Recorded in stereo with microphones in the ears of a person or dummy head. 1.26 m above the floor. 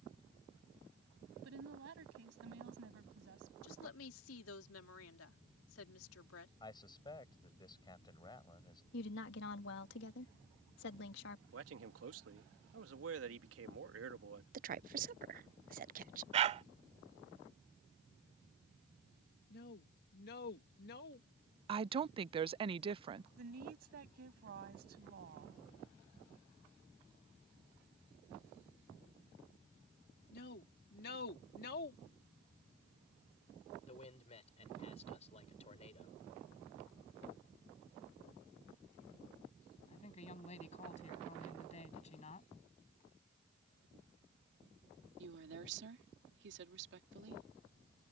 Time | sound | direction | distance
1.4 | a woman speaking | 75° right (ahead or behind) | ?
3.6 | a woman speaking | 85° left | ?
6.6 | a man speaking | 25° left (ahead or behind) | ?
8.9 | a woman speaking | 70° left (ahead or behind) | ?
11.5 | a man speaking | 75° right (ahead or behind) | ?
14.5 | a woman speaking | 45° right (ahead or behind) | ?
16.3 | a dog barking | 35° right (ahead or behind) | ?
19.5 | a woman speaking | 60° left (ahead or behind) | ?
21.7 | a woman speaking | 30° right (ahead or behind) | ?
23.4 | a woman speaking | 60° right (ahead or behind) | ?
30.3 | a woman speaking | 55° left (ahead or behind) | ?
33.9 | a man speaking | 35° left (ahead or behind) | ?
39.9 | a woman speaking | 40° left (ahead or behind) | ?
45.2 | a woman speaking | 70° right (ahead or behind) | ?